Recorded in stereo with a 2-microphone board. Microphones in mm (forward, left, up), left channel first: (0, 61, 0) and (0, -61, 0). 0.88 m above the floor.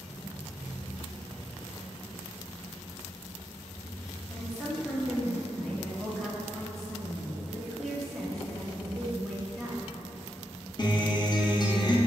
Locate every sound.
4.3 s a woman speaking: 5° left (ahead or behind), 1.4 m
10.8 s a guitar: 35° left (ahead or behind), 0.6 m